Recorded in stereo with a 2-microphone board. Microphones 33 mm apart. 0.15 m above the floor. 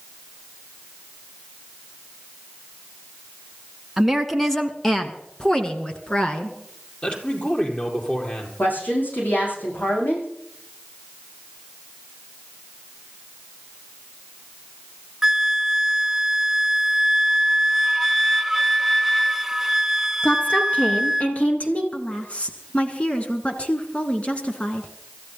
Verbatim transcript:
Americanism and pointing with pride. Let Grigori know beforehand. Questions to be asked in Parliament? Klopstock came, and came to me. Alas, my fears were but too fully justified.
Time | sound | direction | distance
4.0 | a woman speaking | 5° right (ahead or behind) | 1.9 m
7.0 | a man speaking | 35° left (ahead or behind) | 5 m
8.6 | a woman speaking | 80° left | 9.5 m
15.2 | a flute | 10° right (ahead or behind) | 0.7 m
20.2 | a woman speaking | 45° left (ahead or behind) | 3 m
21.9 | a woman speaking | 40° left (ahead or behind) | 1.6 m